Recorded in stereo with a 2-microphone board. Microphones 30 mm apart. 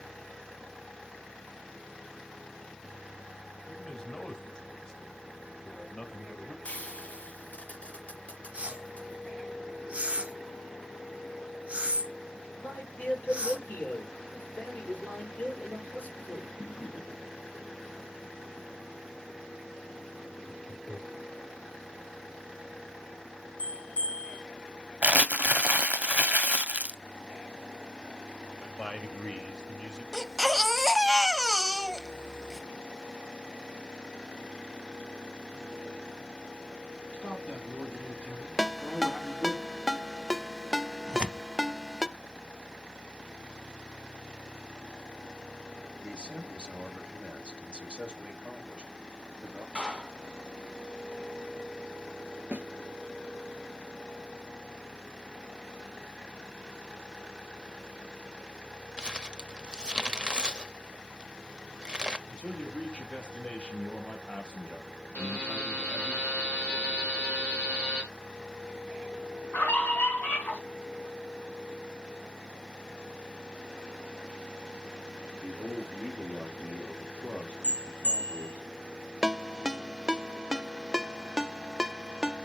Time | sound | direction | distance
3.7 | a man speaking | 25° left (ahead or behind) | 1.2 m
6.7 | frying | 55° left (ahead or behind) | 5 m
8.5 | a whoosh | 45° right (ahead or behind) | 2 m
12.6 | a man speaking | 60° left (ahead or behind) | 5.5 m
16.6 | a drawer | 50° left (ahead or behind) | 1.3 m
20.3 | laughter | 55° left (ahead or behind) | 6 m
23.6 | a bell | 45° left (ahead or behind) | 4 m
25.0 | crumpling | 55° right (ahead or behind) | 0.7 m
28.6 | a man speaking | 25° left (ahead or behind) | 1.8 m
30.1 | a baby crying | 5° right (ahead or behind) | 1.0 m
37.1 | a man speaking | 50° left (ahead or behind) | 3 m
38.6 | a ringtone | centre (ahead or behind) | 0.5 m
41.1 | tearing paper | 30° right (ahead or behind) | 0.6 m
46.0 | a man speaking | 35° right (ahead or behind) | 2 m
49.8 | a clap | 30° right (ahead or behind) | 3 m
52.5 | a snare drum | 80° right | 1.2 m
59.0 | crumpling | 30° right (ahead or behind) | 0.8 m
62.3 | a man speaking | 35° left (ahead or behind) | 2.5 m
65.2 | a buzzer | 45° left (ahead or behind) | 4 m
69.5 | a scream | 75° left (ahead or behind) | 4.5 m
75.4 | a man speaking | 60° left (ahead or behind) | 4 m
77.6 | a bell | 65° left (ahead or behind) | 4 m
79.2 | a ringtone | 20° right (ahead or behind) | 0.5 m